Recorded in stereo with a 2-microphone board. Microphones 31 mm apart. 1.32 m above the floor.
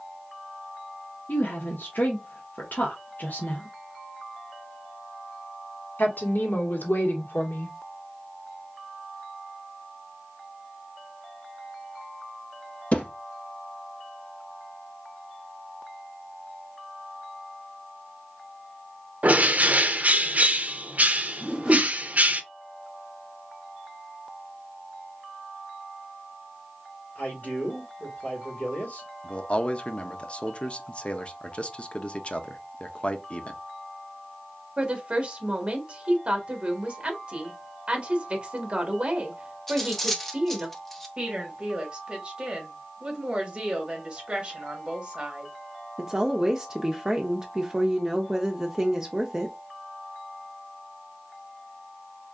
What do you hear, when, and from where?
1.3 s a woman speaking: 70° left (ahead or behind), 1.1 m
6.0 s a woman speaking: 80° left, 1.3 m
12.9 s a thud: 45° left (ahead or behind), 2 m
19.2 s a bird: 50° right (ahead or behind), 0.5 m
21.4 s a whoosh: 25° right (ahead or behind), 1.2 m
27.1 s a man speaking: 55° left (ahead or behind), 1.9 m
29.2 s a man speaking: 40° left (ahead or behind), 0.6 m
34.8 s a woman speaking: 35° right (ahead or behind), 1.2 m
39.7 s cutlery clinking: 10° left (ahead or behind), 0.8 m
41.2 s a woman speaking: 30° right (ahead or behind), 1.7 m
46.0 s a woman speaking: 20° right (ahead or behind), 0.5 m